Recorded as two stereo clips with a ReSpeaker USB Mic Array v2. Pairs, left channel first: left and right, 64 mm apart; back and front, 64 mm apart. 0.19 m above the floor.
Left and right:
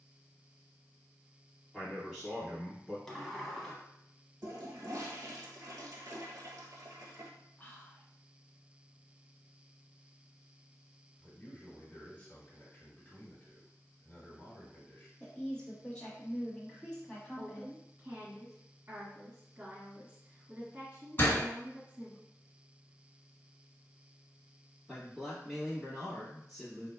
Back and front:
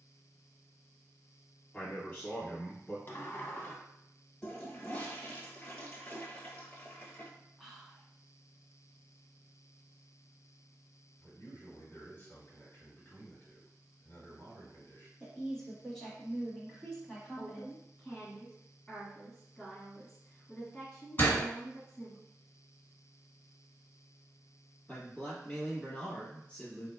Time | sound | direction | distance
1.7 | a man speaking | 170° left | 1.3 m
3.1 | a sliding door | 170° left | 0.6 m
4.4 | a toilet flushing | 120° right | 0.7 m
7.6 | whispering | 90° left | 1.0 m
11.2 | a man speaking | 150° left | 1.9 m
15.2 | a woman speaking | 125° left | 1.0 m
17.4 | a woman speaking | 115° right | 1.5 m
21.2 | a door slam | 130° left | 1.5 m
24.9 | a man speaking | 165° left | 1.1 m